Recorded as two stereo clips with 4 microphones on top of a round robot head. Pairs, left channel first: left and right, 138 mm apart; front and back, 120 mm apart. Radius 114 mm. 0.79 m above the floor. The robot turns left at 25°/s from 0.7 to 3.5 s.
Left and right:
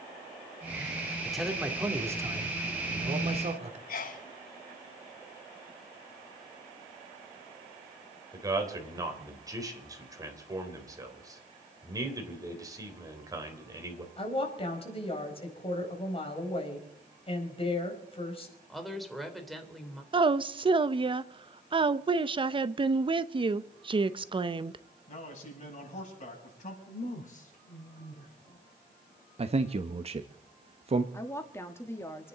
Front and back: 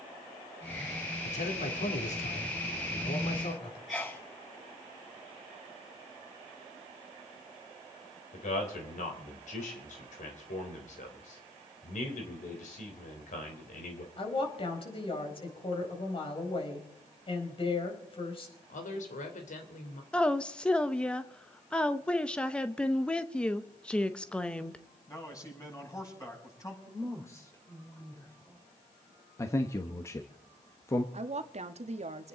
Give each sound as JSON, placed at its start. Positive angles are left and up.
{"t": 1.2, "sound": "a man speaking", "azimuth_deg": 5, "distance_m": 2.5}
{"t": 3.9, "sound": "a sneeze", "azimuth_deg": 85, "distance_m": 5.0}
{"t": 8.3, "sound": "a man speaking", "azimuth_deg": -25, "distance_m": 3.5}
{"t": 14.2, "sound": "a woman speaking", "azimuth_deg": 45, "distance_m": 4.5}
{"t": 18.7, "sound": "a woman speaking", "azimuth_deg": 0, "distance_m": 3.0}
{"t": 20.1, "sound": "a woman speaking", "azimuth_deg": -75, "distance_m": 0.8}
{"t": 25.1, "sound": "a man speaking", "azimuth_deg": 60, "distance_m": 6.5}
{"t": 26.9, "sound": "a woman speaking", "azimuth_deg": 70, "distance_m": 3.0}
{"t": 29.4, "sound": "a man speaking", "azimuth_deg": -60, "distance_m": 1.0}
{"t": 31.1, "sound": "a woman speaking", "azimuth_deg": 165, "distance_m": 1.5}